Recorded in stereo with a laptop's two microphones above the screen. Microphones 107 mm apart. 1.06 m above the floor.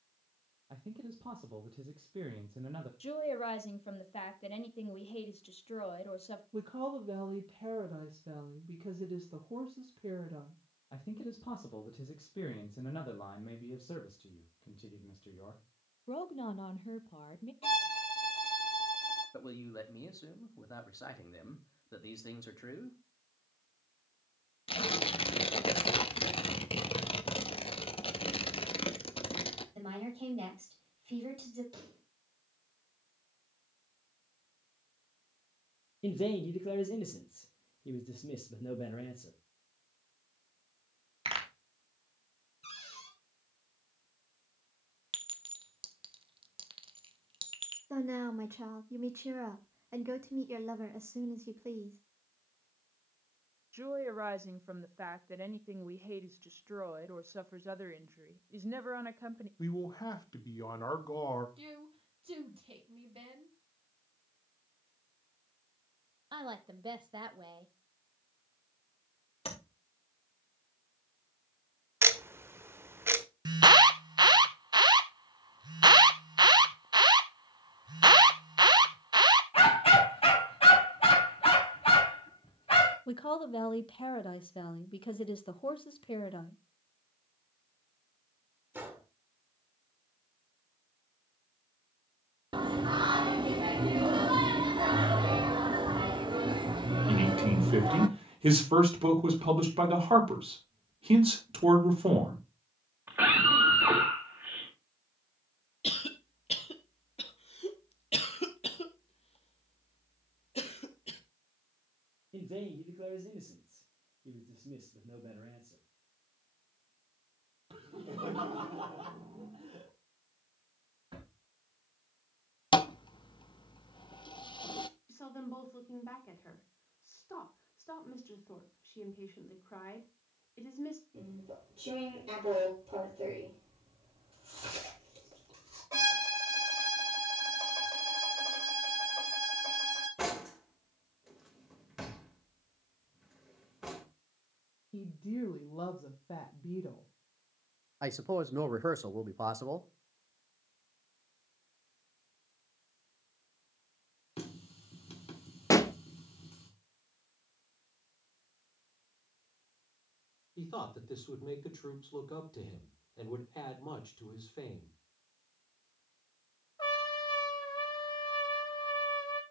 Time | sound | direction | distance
0.7 | a man speaking | 60° right (ahead or behind) | 1.2 m
3.0 | a woman speaking | 85° left | 1.3 m
6.5 | a woman speaking | 65° right (ahead or behind) | 1.3 m
10.9 | a man speaking | 60° left (ahead or behind) | 1.6 m
16.1 | a woman speaking | 80° left | 0.9 m
17.6 | a violin | 75° left (ahead or behind) | 4 m
19.3 | a man speaking | 35° left (ahead or behind) | 2 m
24.7 | tearing paper | 65° left (ahead or behind) | 0.7 m
29.8 | a woman speaking | 80° right | 6.5 m
31.7 | a pop | 50° right (ahead or behind) | 6 m
36.0 | a man speaking | 60° left (ahead or behind) | 1.1 m
41.2 | a pop | 70° right (ahead or behind) | 2.5 m
42.6 | a cupboard door | 85° left | 3 m
45.1 | a clink | 55° right (ahead or behind) | 0.6 m
47.9 | a woman speaking | 25° right (ahead or behind) | 1.2 m
53.7 | a woman speaking | 25° right (ahead or behind) | 0.9 m
59.6 | a man speaking | 40° left (ahead or behind) | 1.1 m
61.6 | a woman speaking | 65° right (ahead or behind) | 3 m
66.3 | a woman speaking | 50° right (ahead or behind) | 1.3 m
69.5 | tapping | 75° left (ahead or behind) | 4.5 m
72.0 | ticking | 25° right (ahead or behind) | 0.8 m
73.5 | an alarm | 45° right (ahead or behind) | 0.5 m
79.5 | a dog barking | 70° left (ahead or behind) | 3 m
83.1 | a woman speaking | 60° left (ahead or behind) | 0.9 m
88.7 | a gunshot | 20° right (ahead or behind) | 3.5 m
92.5 | singing | 50° right (ahead or behind) | 0.9 m
97.1 | a man speaking | 70° right (ahead or behind) | 3.5 m
103.1 | a scream | 30° right (ahead or behind) | 3.5 m
105.8 | a cough | 85° left | 1.7 m
112.3 | a man speaking | 80° right | 1.9 m
117.7 | laughter | 75° right (ahead or behind) | 2.5 m
121.1 | a drawer | 60° right (ahead or behind) | 7 m
122.7 | a thud | 50° left (ahead or behind) | 0.5 m
125.1 | a woman speaking | 25° left (ahead or behind) | 1.9 m
131.1 | chewing | 70° right (ahead or behind) | 7 m
135.9 | a violin | 35° right (ahead or behind) | 4.5 m
140.2 | cutlery clinking | 5° right (ahead or behind) | 2.5 m
144.9 | a woman speaking | 60° left (ahead or behind) | 1.1 m
148.0 | a man speaking | 30° right (ahead or behind) | 0.6 m
154.4 | a running tap | 80° left | 2 m
155.7 | a pop | 35° left (ahead or behind) | 0.7 m
160.6 | a man speaking | 45° left (ahead or behind) | 3 m
166.8 | a trumpet | 50° left (ahead or behind) | 3.5 m